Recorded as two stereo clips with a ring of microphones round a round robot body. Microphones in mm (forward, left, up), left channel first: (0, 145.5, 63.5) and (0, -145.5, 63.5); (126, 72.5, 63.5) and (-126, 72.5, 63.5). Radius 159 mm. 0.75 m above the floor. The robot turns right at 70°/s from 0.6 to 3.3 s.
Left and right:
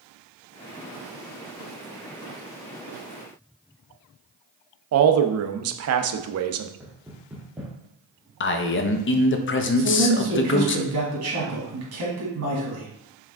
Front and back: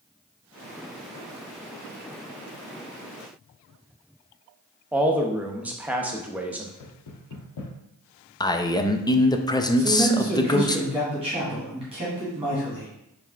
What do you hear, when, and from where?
4.9 s a man speaking: 100° right, 0.6 m
6.8 s knocking: 5° right, 1.0 m
8.4 s a man speaking: 70° left, 0.6 m
9.8 s a man speaking: 95° right, 1.7 m